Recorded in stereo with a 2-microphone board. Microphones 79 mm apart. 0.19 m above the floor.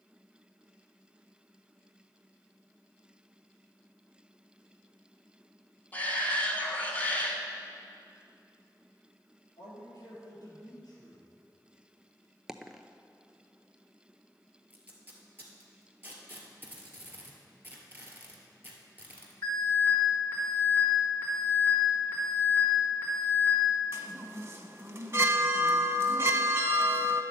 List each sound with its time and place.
5.9 s a shout: 20° left (ahead or behind), 1.2 m
9.6 s a man speaking: 60° left (ahead or behind), 3 m
12.5 s a dropped coin: 5° right (ahead or behind), 0.5 m
14.7 s tape being pulled: 25° right (ahead or behind), 1.6 m
19.4 s an alarm: 35° left (ahead or behind), 3 m
23.9 s a chime: 35° right (ahead or behind), 0.7 m